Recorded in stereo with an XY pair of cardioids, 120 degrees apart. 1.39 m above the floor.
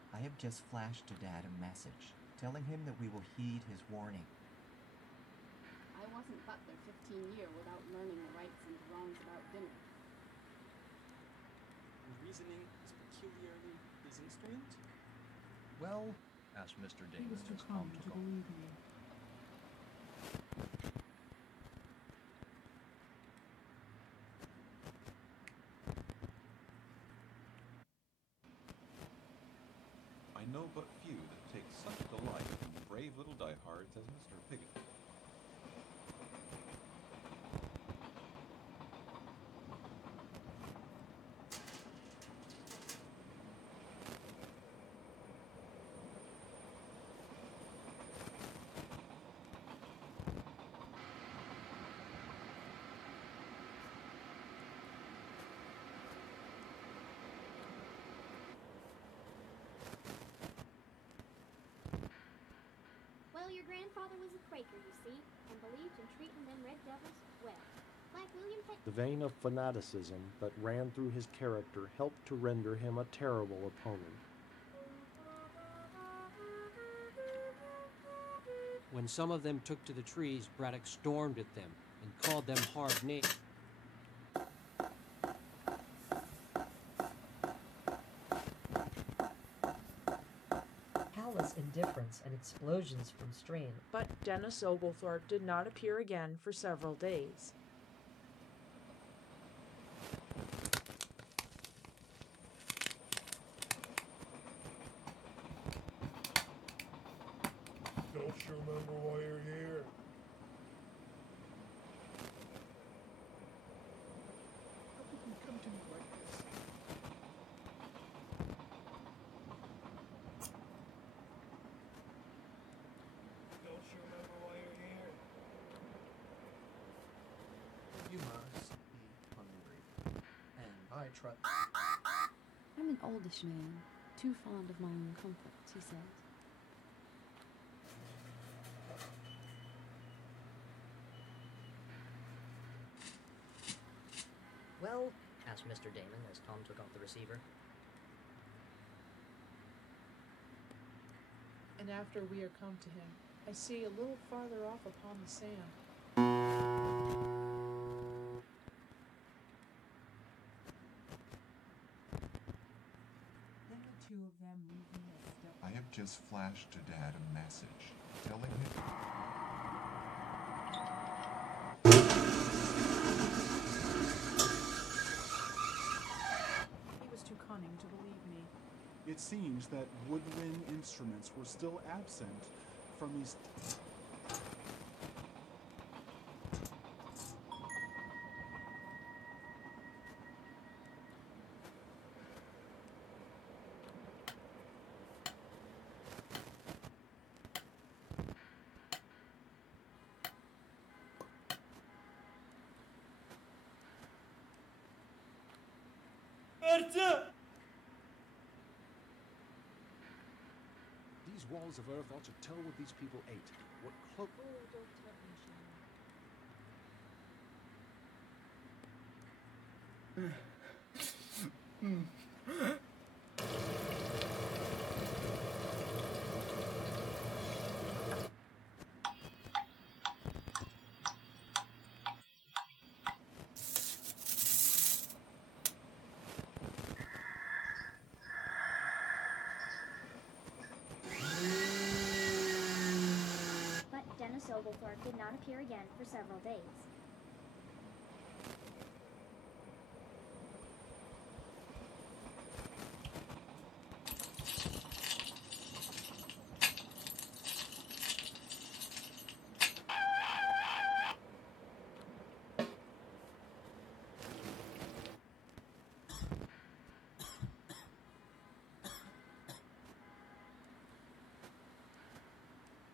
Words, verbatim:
I have just flashed to Dad a message, telling him that we will heed his warning. I wasn't butler fifteen years without learning the rights and wrongs about dinner. Your reasoning is peculiarly business-trained? Well, asked Mister Damon as Tom took off. I know but few that take such delight in brave little diehards as Mister Piggott. Your grandfather was a Quaker, you see, and believed in treating them red devils well. Like William Pitt. The vein of fanaticism that ran through his character helped to render him a terrible opponent. When some of them took to the trees, Braddock stormed at them and called them hard names. Indifference and explosions from strain. But Dennis Oglethorpe did not appear again for several days. Don't you remember why you're here? How could we come to you like this? Don't you remember why you're here? You must be hungry. And I trust... I'm an oldish man, too fond of my own comforts, he said. Well, asked Mister Damon as Tom took off the receiver. And after we are come to him, I see a little farther off upon the sand. Then the two of them moving a step. I have just flashed to Dad a message, telling him... Too cunning to believe me. It seems that woodwind instruments were still absent from these. These walls of earth ought to tell what these people ate. What cloak... Oh, don't tell me, Shane. Oglethorpe did not appear again for several days.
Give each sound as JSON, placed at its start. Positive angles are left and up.
{"t": 0.1, "sound": "a man speaking", "azimuth_deg": -15, "distance_m": 0.8}
{"t": 5.9, "sound": "a woman speaking", "azimuth_deg": -60, "distance_m": 0.7}
{"t": 12.1, "sound": "a man speaking", "azimuth_deg": -65, "distance_m": 0.8}
{"t": 15.8, "sound": "a man speaking", "azimuth_deg": -10, "distance_m": 0.8}
{"t": 17.2, "sound": "a woman speaking", "azimuth_deg": 65, "distance_m": 1.2}
{"t": 25.5, "sound": "a finger snap", "azimuth_deg": -50, "distance_m": 0.5}
{"t": 30.4, "sound": "a man speaking", "azimuth_deg": -70, "distance_m": 0.9}
{"t": 34.8, "sound": "a snare drum", "azimuth_deg": 55, "distance_m": 0.6}
{"t": 41.5, "sound": "a cupboard door", "azimuth_deg": -20, "distance_m": 0.6}
{"t": 51.0, "sound": "boiling", "azimuth_deg": -65, "distance_m": 0.6}
{"t": 63.3, "sound": "a woman speaking", "azimuth_deg": -40, "distance_m": 0.8}
{"t": 68.9, "sound": "a man speaking", "azimuth_deg": 45, "distance_m": 0.5}
{"t": 74.7, "sound": "a flute", "azimuth_deg": -25, "distance_m": 0.8}
{"t": 78.9, "sound": "a man speaking", "azimuth_deg": 30, "distance_m": 0.5}
{"t": 82.2, "sound": "a gunshot", "azimuth_deg": 65, "distance_m": 0.9}
{"t": 84.3, "sound": "dripping", "azimuth_deg": -45, "distance_m": 1.1}
{"t": 91.1, "sound": "a man speaking", "azimuth_deg": 15, "distance_m": 0.7}
{"t": 93.9, "sound": "a woman speaking", "azimuth_deg": 45, "distance_m": 0.6}
{"t": 100.7, "sound": "a crack", "azimuth_deg": -5, "distance_m": 0.5}
{"t": 105.1, "sound": "a clap", "azimuth_deg": -35, "distance_m": 1.2}
{"t": 108.1, "sound": "a man speaking", "azimuth_deg": -40, "distance_m": 1.0}
{"t": 115.0, "sound": "a man speaking", "azimuth_deg": -65, "distance_m": 0.6}
{"t": 120.4, "sound": "scissors", "azimuth_deg": -50, "distance_m": 0.9}
{"t": 123.6, "sound": "a man speaking", "azimuth_deg": 70, "distance_m": 1.3}
{"t": 127.9, "sound": "a man speaking", "azimuth_deg": -40, "distance_m": 1.0}
{"t": 131.4, "sound": "an alarm", "azimuth_deg": -70, "distance_m": 1.0}
{"t": 132.8, "sound": "a woman speaking", "azimuth_deg": 60, "distance_m": 0.6}
{"t": 137.8, "sound": "a squeak", "azimuth_deg": 40, "distance_m": 0.8}
{"t": 143.0, "sound": "a bird", "azimuth_deg": 65, "distance_m": 1.2}
{"t": 144.8, "sound": "a man speaking", "azimuth_deg": 55, "distance_m": 0.7}
{"t": 151.8, "sound": "a woman speaking", "azimuth_deg": -45, "distance_m": 1.0}
{"t": 156.2, "sound": "a guitar", "azimuth_deg": -30, "distance_m": 0.5}
{"t": 163.7, "sound": "a woman speaking", "azimuth_deg": 70, "distance_m": 1.2}
{"t": 165.6, "sound": "a man speaking", "azimuth_deg": 70, "distance_m": 1.2}
{"t": 168.8, "sound": "a doorbell", "azimuth_deg": 55, "distance_m": 1.0}
{"t": 171.8, "sound": "a drill", "azimuth_deg": -55, "distance_m": 0.7}
{"t": 177.0, "sound": "a woman speaking", "azimuth_deg": 40, "distance_m": 0.7}
{"t": 179.1, "sound": "a man speaking", "azimuth_deg": -35, "distance_m": 0.6}
{"t": 183.4, "sound": "a cupboard door", "azimuth_deg": 55, "distance_m": 0.7}
{"t": 187.5, "sound": "a bell", "azimuth_deg": -35, "distance_m": 1.2}
{"t": 194.3, "sound": "a clunk", "azimuth_deg": 65, "distance_m": 1.2}
{"t": 201.2, "sound": "a pop", "azimuth_deg": 55, "distance_m": 0.9}
{"t": 206.6, "sound": "a scream", "azimuth_deg": -20, "distance_m": 0.6}
{"t": 211.2, "sound": "a man speaking", "azimuth_deg": 25, "distance_m": 0.5}
{"t": 214.4, "sound": "a woman speaking", "azimuth_deg": 40, "distance_m": 0.7}
{"t": 220.2, "sound": "crying", "azimuth_deg": -45, "distance_m": 0.6}
{"t": 223.4, "sound": "frying", "azimuth_deg": 5, "distance_m": 0.7}
{"t": 229.0, "sound": "dripping", "azimuth_deg": -35, "distance_m": 1.2}
{"t": 233.6, "sound": "tape being pulled", "azimuth_deg": -70, "distance_m": 0.5}
{"t": 237.0, "sound": "breathing", "azimuth_deg": -30, "distance_m": 0.6}
{"t": 241.0, "sound": "a blender", "azimuth_deg": -35, "distance_m": 0.7}
{"t": 243.9, "sound": "a woman speaking", "azimuth_deg": 50, "distance_m": 0.6}
{"t": 250.6, "sound": "a whoosh", "azimuth_deg": -45, "distance_m": 1.2}
{"t": 254.1, "sound": "keys jangling", "azimuth_deg": 65, "distance_m": 1.2}
{"t": 259.9, "sound": "a scream", "azimuth_deg": 30, "distance_m": 0.8}
{"t": 262.6, "sound": "a snare drum", "azimuth_deg": -40, "distance_m": 1.0}
{"t": 264.2, "sound": "frying", "azimuth_deg": -65, "distance_m": 0.6}
{"t": 266.1, "sound": "a cough", "azimuth_deg": 65, "distance_m": 1.2}